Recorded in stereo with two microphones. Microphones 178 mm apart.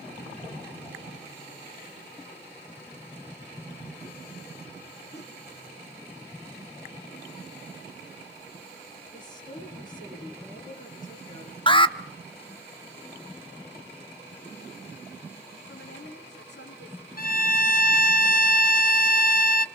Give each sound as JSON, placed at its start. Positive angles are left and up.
{"t": 5.1, "sound": "a whoosh", "side_deg": 60, "distance_m": 5.0}
{"t": 9.1, "sound": "a woman speaking", "side_deg": 20, "distance_m": 9.0}
{"t": 11.7, "sound": "an alarm", "side_deg": 25, "distance_m": 0.9}
{"t": 15.7, "sound": "a woman speaking", "side_deg": 60, "distance_m": 8.0}
{"t": 17.2, "sound": "a violin", "side_deg": 50, "distance_m": 0.6}